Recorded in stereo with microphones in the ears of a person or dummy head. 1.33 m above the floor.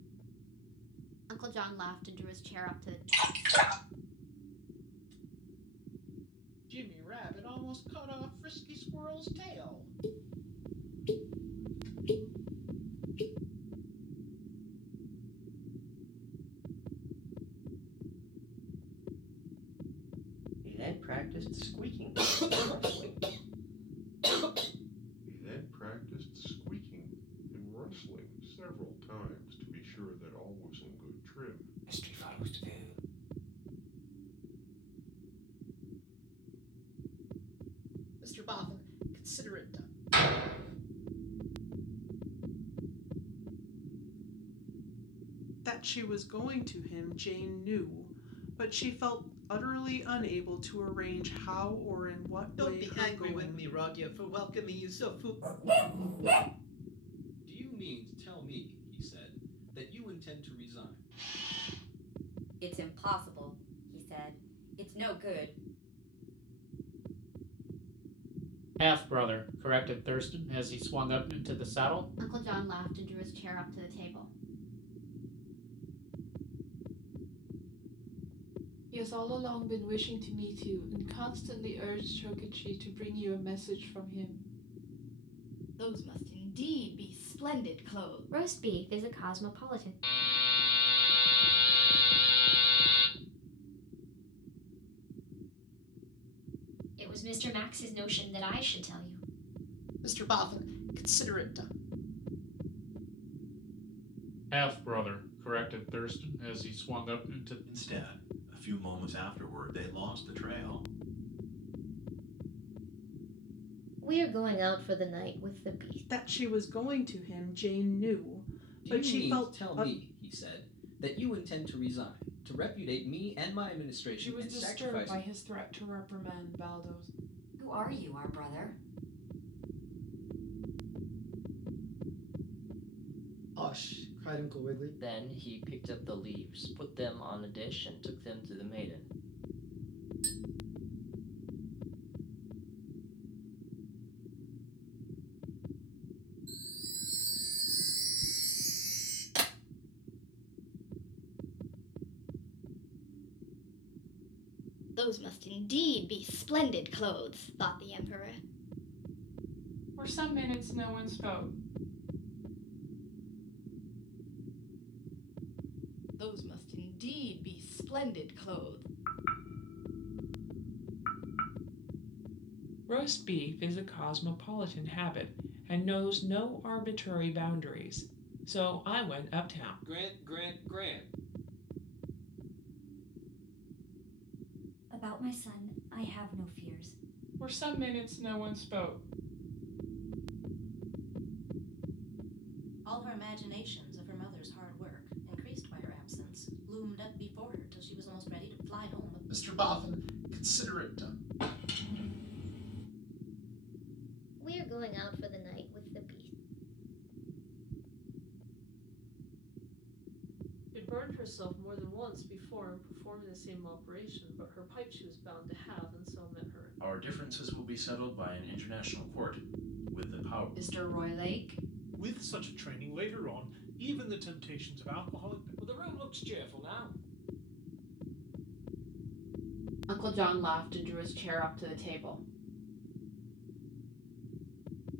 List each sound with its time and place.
1.3 s a woman speaking: 65° right (ahead or behind), 0.5 m
3.1 s dripping: 40° right (ahead or behind), 1.3 m
6.7 s a woman speaking: 25° right (ahead or behind), 1.5 m
10.0 s a pop: 35° left (ahead or behind), 0.9 m
20.6 s a man speaking: 30° right (ahead or behind), 1.0 m
22.2 s a cough: 25° right (ahead or behind), 1.7 m
25.3 s a man speaking: 10° left (ahead or behind), 1.1 m
31.9 s whispering: 60° right (ahead or behind), 0.6 m
38.2 s a man speaking: 15° right (ahead or behind), 1.0 m
40.1 s a door slam: 80° right, 2 m
45.6 s a woman speaking: 70° left (ahead or behind), 0.7 m
52.6 s a man speaking: 70° left (ahead or behind), 0.8 m
55.4 s a dog barking: 25° right (ahead or behind), 0.7 m
57.5 s a man speaking: 10° left (ahead or behind), 0.9 m
61.1 s a camera shutter: 30° right (ahead or behind), 1.0 m
62.6 s a woman speaking: 50° right (ahead or behind), 1.1 m
68.8 s a man speaking: 35° right (ahead or behind), 0.7 m
72.2 s a woman speaking: 85° right, 0.9 m
78.9 s a woman speaking: 20° right (ahead or behind), 0.9 m
85.8 s a woman speaking: 35° left (ahead or behind), 0.6 m
88.3 s a woman speaking: 75° right (ahead or behind), 0.6 m
90.0 s a buzzer: 20° left (ahead or behind), 0.8 m
97.0 s a woman speaking: 70° right (ahead or behind), 2.0 m
100.0 s a man speaking: 90° left, 0.7 m
104.5 s a man speaking: 5° left (ahead or behind), 1.1 m
107.7 s a man speaking: 80° right, 1.8 m
114.0 s a woman speaking: 45° right (ahead or behind), 0.6 m
116.1 s a woman speaking: 15° left (ahead or behind), 0.6 m
118.8 s a man speaking: 30° left (ahead or behind), 0.6 m
124.2 s a woman speaking: 35° right (ahead or behind), 1.9 m
127.6 s a woman speaking: 80° right, 2 m
133.6 s a man speaking: 70° right (ahead or behind), 1.4 m
135.0 s a man speaking: centre (ahead or behind), 0.8 m
140.2 s tapping: 70° right (ahead or behind), 2 m
146.5 s a chime: 65° right (ahead or behind), 2.5 m
149.3 s tapping: 75° right (ahead or behind), 1.4 m
155.0 s a woman speaking: 35° left (ahead or behind), 0.5 m
160.0 s a woman speaking: 20° right (ahead or behind), 1.5 m
166.2 s a woman speaking: 60° left (ahead or behind), 0.7 m
169.1 s knocking: 50° left (ahead or behind), 0.5 m
172.9 s a woman speaking: 35° left (ahead or behind), 0.7 m
179.8 s a man speaking: 20° right (ahead or behind), 1.7 m
184.9 s a woman speaking: 45° right (ahead or behind), 1.3 m
187.4 s a woman speaking: 40° right (ahead or behind), 1.8 m
192.8 s a woman speaking: 75° right (ahead or behind), 1.5 m
199.3 s a man speaking: 75° right (ahead or behind), 1.8 m
201.4 s a drawer: 35° left (ahead or behind), 1.3 m
204.4 s a woman speaking: 50° left (ahead or behind), 0.6 m
210.7 s a woman speaking: 65° right (ahead or behind), 1.3 m
216.8 s a man speaking: 75° right (ahead or behind), 1.6 m
220.6 s a woman speaking: 75° right (ahead or behind), 1.5 m
222.0 s a man speaking: 55° right (ahead or behind), 1.6 m
225.6 s a man speaking: 30° right (ahead or behind), 0.9 m
229.9 s a woman speaking: 15° right (ahead or behind), 0.9 m